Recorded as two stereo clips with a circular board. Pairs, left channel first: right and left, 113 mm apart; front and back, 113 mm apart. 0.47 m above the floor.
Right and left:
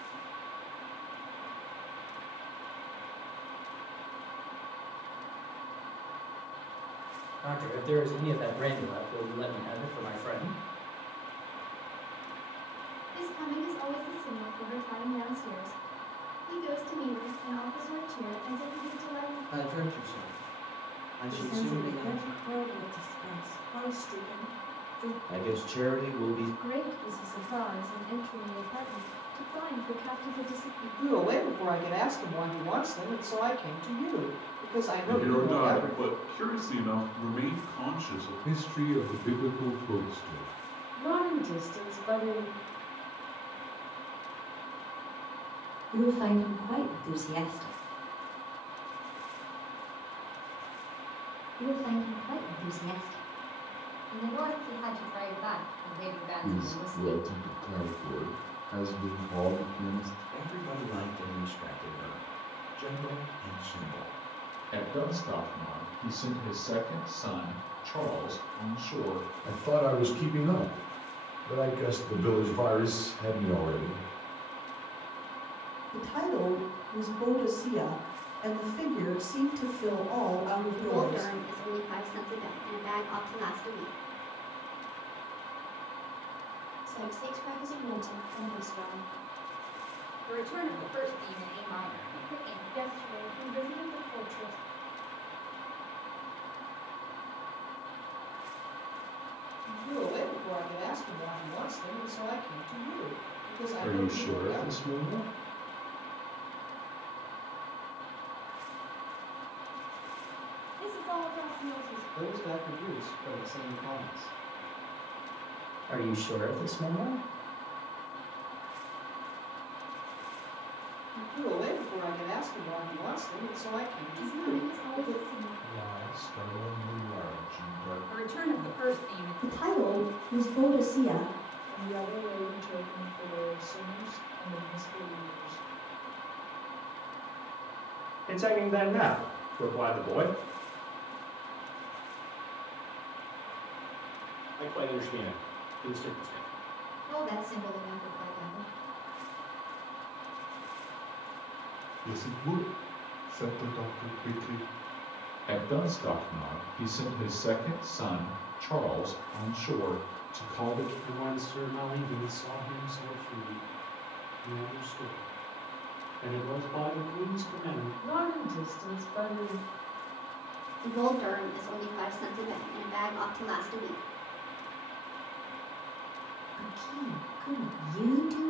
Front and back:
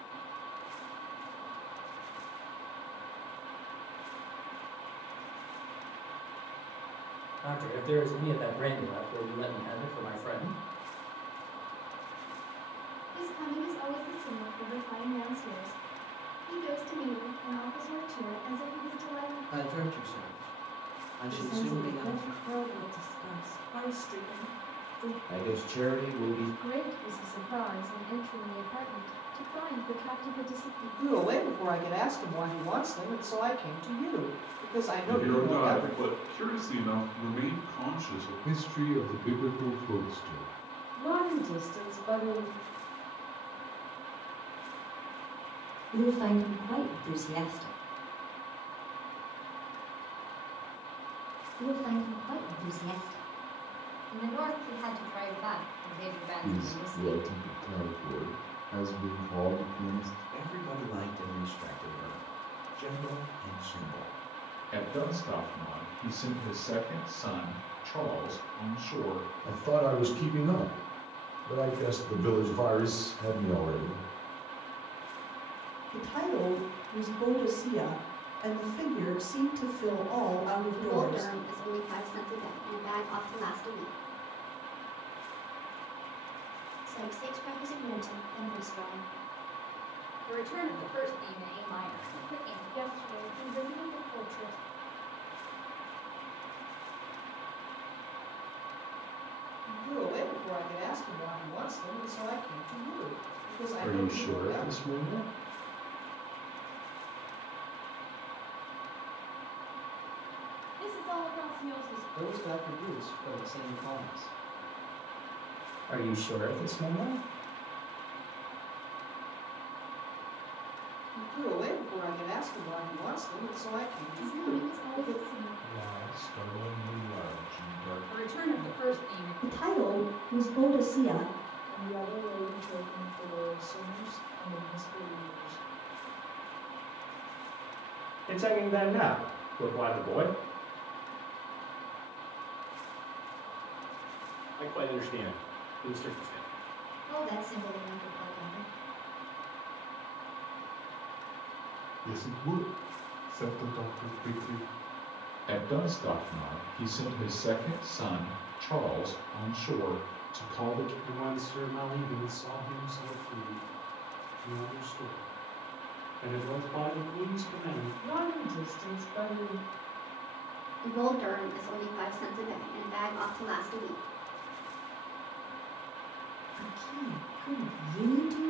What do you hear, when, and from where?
7.4 s a man speaking: 20° left, 0.7 m
13.1 s a woman speaking: 35° right, 1.2 m
19.5 s a man speaking: 105° left, 1.0 m
21.3 s a woman speaking: 125° right, 0.7 m
23.7 s a woman speaking: 80° right, 1.2 m
25.3 s a man speaking: straight behind, 1.2 m
26.6 s a woman speaking: 155° left, 1.7 m
30.8 s a man speaking: 140° left, 0.8 m
35.1 s a man speaking: 40° right, 0.8 m
38.4 s a man speaking: 150° right, 1.6 m
41.0 s a woman speaking: 175° right, 1.0 m
45.9 s a woman speaking: 165° left, 1.7 m
51.6 s a woman speaking: 160° left, 1.9 m
54.1 s a woman speaking: 90° right, 1.6 m
56.4 s a man speaking: 20° left, 0.7 m
60.3 s a man speaking: 40° right, 0.8 m
64.7 s a man speaking: 125° left, 1.3 m
69.4 s a man speaking: 165° left, 2.0 m
75.9 s a woman speaking: 175° left, 1.9 m
80.8 s a woman speaking: 20° left, 0.7 m
86.9 s a woman speaking: 95° left, 1.0 m
90.3 s a woman speaking: 35° right, 1.3 m
92.7 s a woman speaking: 170° left, 1.9 m
99.7 s a man speaking: 115° right, 1.5 m
103.8 s a man speaking: 70° right, 1.4 m
110.8 s a woman speaking: 125° right, 0.7 m
112.2 s a man speaking: 160° right, 1.4 m
115.9 s a man speaking: 175° right, 1.1 m
121.1 s a man speaking: 135° right, 1.4 m
124.2 s a woman speaking: 160° left, 1.7 m
125.6 s a man speaking: 170° left, 1.8 m
128.1 s a woman speaking: 25° right, 0.9 m
129.4 s a woman speaking: 110° right, 1.4 m
131.7 s a woman speaking: 90° right, 1.2 m
138.3 s a man speaking: 170° right, 0.8 m
144.6 s a man speaking: 120° left, 0.9 m
147.1 s a woman speaking: 20° right, 0.8 m
152.0 s a man speaking: 135° left, 1.2 m
155.5 s a man speaking: 150° right, 1.2 m
161.0 s a man speaking: 125° right, 1.2 m
168.0 s a woman speaking: 165° right, 1.5 m
170.8 s a woman speaking: 115° left, 1.1 m
176.6 s a woman speaking: straight behind, 1.1 m